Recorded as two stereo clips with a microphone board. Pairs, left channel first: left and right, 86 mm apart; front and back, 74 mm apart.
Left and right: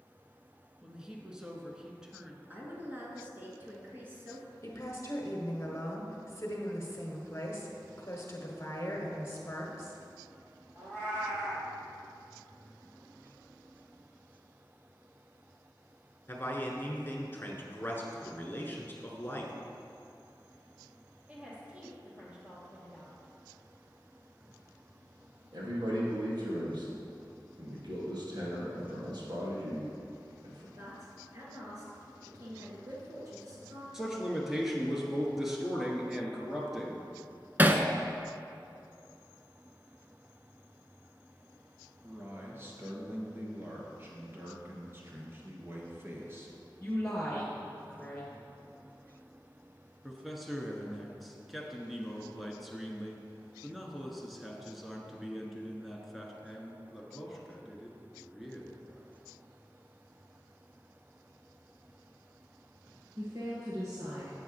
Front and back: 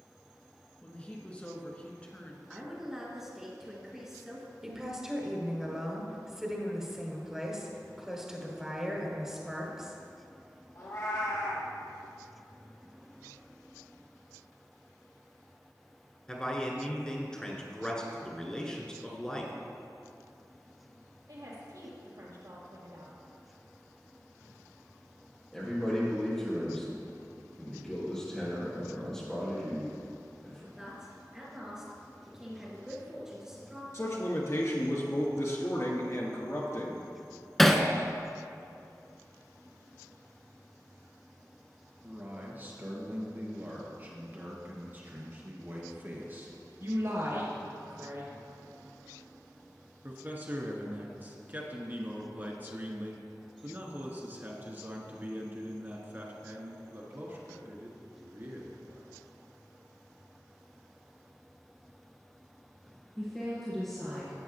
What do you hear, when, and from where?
0.8 s a woman speaking: 25° right, 1.1 m
2.5 s a woman speaking: 105° right, 1.7 m
4.6 s a woman speaking: 105° left, 1.2 m
10.8 s a cat meowing: 35° right, 2.5 m
16.3 s a man speaking: 70° left, 1.2 m
21.3 s a woman speaking: 165° right, 2.5 m
25.5 s a man speaking: 80° right, 3 m
30.8 s a man speaking: 100° right, 2.0 m
33.9 s a man speaking: 5° right, 1.5 m
37.6 s hammering: 80° right, 0.5 m
42.0 s a man speaking: 135° right, 1.7 m
46.8 s a woman speaking: 170° left, 2 m
50.0 s a man speaking: straight behind, 1.2 m
56.4 s a man speaking: 175° right, 1.4 m
63.2 s a woman speaking: 85° right, 1.7 m